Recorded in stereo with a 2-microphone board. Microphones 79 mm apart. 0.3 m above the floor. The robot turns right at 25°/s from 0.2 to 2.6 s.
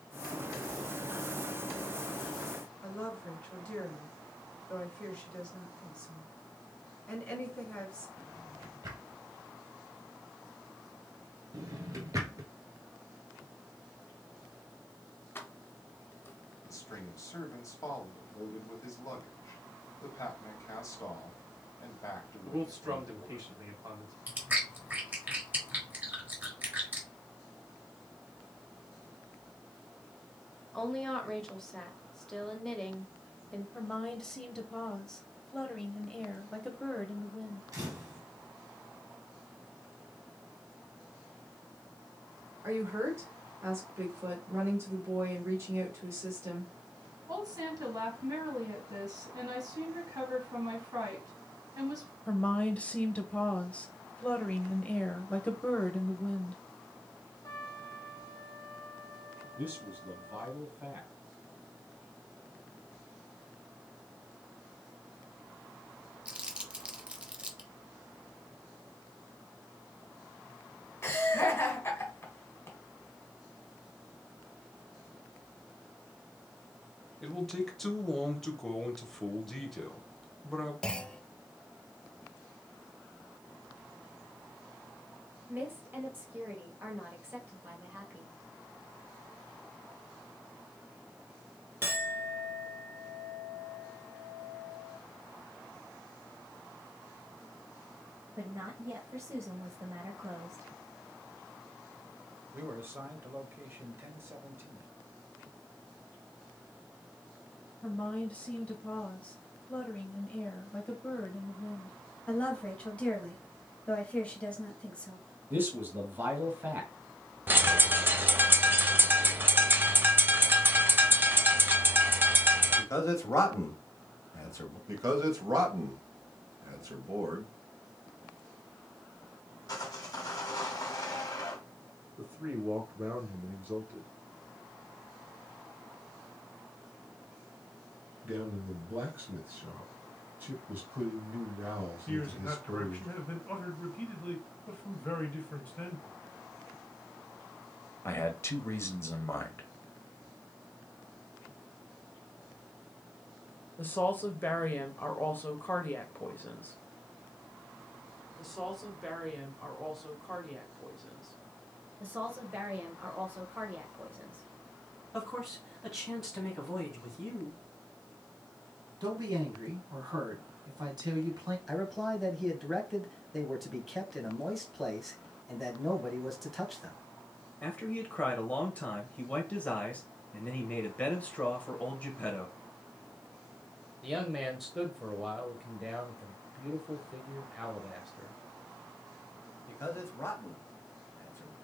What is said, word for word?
I love Rachel dearly, though I fear she does not think so. And anything I've said. The string of servants followed, loaded with his luggage. The packman cast off and backed away. Wolf strummed impatiently upon it. Only Aunt Rachel sat, still and knitting, and her mind seemed to pause, fluttering in air like a bird in the wind. Are you hurt? Asked Bigfoot, running to the boy and reaching out to assist him. Old Santa laughed merrily at this, and I soon recovered from my fright, and was... Her mind seemed to pause, fluttering in air like a bird in the wind. This was the vital fact. It will take too long to go into full detail, but I... Mist and obscurity are not accepted by the happy. But not yet for Susan was the matter closed. We were assigned to location ten seventeen. Her mind seemed to pause, fluttering in air like a bird in the wind. I love Rachel dearly, though I fear she does not think so. This was the vital fact. Because it's rotten. Answer. Because it's rotten. Answer bored. The three walked round him and exulted. Down in the blacksmith shop, Chip was putting new rowels into his that direction have been uttered repeatedly, but from very different standpoints. I had two reasons in mind. The salts of barium are also cardiac poisons. The salts of barium are also cardiac poisons. The salts of barium are also cardiac poisons. Of course, a chance to make a voyage with you. Don't be angry or hurt if I tell you plain. I replied that he had directed they were to be kept in a moist place and that nobody was to touch them. After he had cried a long time, he wiped his eyes, and then he made a bed of straw for old Geppetto. The young man stood for a while looking down at the beautiful figure of Alabaster. Because it's rotten.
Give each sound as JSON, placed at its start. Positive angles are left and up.
{"t": 2.8, "sound": "a woman speaking", "side_deg": 15, "distance_m": 2.5}
{"t": 8.2, "sound": "a drawer", "side_deg": -45, "distance_m": 2.5}
{"t": 11.5, "sound": "a drawer", "side_deg": -45, "distance_m": 1.2}
{"t": 15.3, "sound": "keys jangling", "side_deg": 30, "distance_m": 0.7}
{"t": 16.6, "sound": "a man speaking", "side_deg": 40, "distance_m": 1.6}
{"t": 22.4, "sound": "a man speaking", "side_deg": -45, "distance_m": 2.5}
{"t": 24.3, "sound": "chewing", "side_deg": -20, "distance_m": 1.3}
{"t": 30.7, "sound": "a woman speaking", "side_deg": 5, "distance_m": 1.1}
{"t": 33.7, "sound": "a woman speaking", "side_deg": 5, "distance_m": 1.3}
{"t": 37.7, "sound": "a camera shutter", "side_deg": -45, "distance_m": 2.5}
{"t": 42.6, "sound": "a woman speaking", "side_deg": -30, "distance_m": 1.7}
{"t": 47.3, "sound": "a woman speaking", "side_deg": -45, "distance_m": 3.0}
{"t": 52.3, "sound": "a woman speaking", "side_deg": 15, "distance_m": 0.9}
{"t": 57.4, "sound": "a trumpet", "side_deg": 45, "distance_m": 1.8}
{"t": 59.6, "sound": "a man speaking", "side_deg": -25, "distance_m": 2.5}
{"t": 66.2, "sound": "crumpling", "side_deg": -15, "distance_m": 0.9}
{"t": 71.0, "sound": "laughter", "side_deg": 30, "distance_m": 2.0}
{"t": 77.2, "sound": "a man speaking", "side_deg": 5, "distance_m": 1.3}
{"t": 80.8, "sound": "a clunk", "side_deg": 10, "distance_m": 0.6}
{"t": 85.5, "sound": "a woman speaking", "side_deg": -25, "distance_m": 1.6}
{"t": 91.8, "sound": "a clink", "side_deg": -25, "distance_m": 1.0}
{"t": 98.4, "sound": "a woman speaking", "side_deg": -35, "distance_m": 1.5}
{"t": 102.5, "sound": "a man speaking", "side_deg": -30, "distance_m": 1.2}
{"t": 107.8, "sound": "a woman speaking", "side_deg": 20, "distance_m": 1.4}
{"t": 112.3, "sound": "a woman speaking", "side_deg": 15, "distance_m": 1.8}
{"t": 115.5, "sound": "a man speaking", "side_deg": -25, "distance_m": 1.9}
{"t": 117.5, "sound": "a bird", "side_deg": -25, "distance_m": 0.6}
{"t": 122.8, "sound": "a man speaking", "side_deg": 40, "distance_m": 1.5}
{"t": 124.9, "sound": "a man speaking", "side_deg": -45, "distance_m": 1.5}
{"t": 129.7, "sound": "sawing", "side_deg": 50, "distance_m": 1.6}
{"t": 132.2, "sound": "a man speaking", "side_deg": -25, "distance_m": 0.9}
{"t": 138.2, "sound": "a man speaking", "side_deg": -25, "distance_m": 2.5}
{"t": 142.1, "sound": "a man speaking", "side_deg": 20, "distance_m": 1.9}
{"t": 148.1, "sound": "a man speaking", "side_deg": 35, "distance_m": 1.0}
{"t": 153.8, "sound": "a woman speaking", "side_deg": 25, "distance_m": 1.0}
{"t": 158.4, "sound": "a woman speaking", "side_deg": 0, "distance_m": 1.5}
{"t": 162.0, "sound": "a woman speaking", "side_deg": -20, "distance_m": 0.9}
{"t": 165.1, "sound": "a man speaking", "side_deg": 0, "distance_m": 2.0}
{"t": 169.0, "sound": "a man speaking", "side_deg": -55, "distance_m": 2.0}
{"t": 171.7, "sound": "a man speaking", "side_deg": 0, "distance_m": 1.6}
{"t": 177.6, "sound": "a man speaking", "side_deg": 20, "distance_m": 1.4}
{"t": 184.0, "sound": "a man speaking", "side_deg": 0, "distance_m": 0.9}
{"t": 189.7, "sound": "a man speaking", "side_deg": 30, "distance_m": 1.6}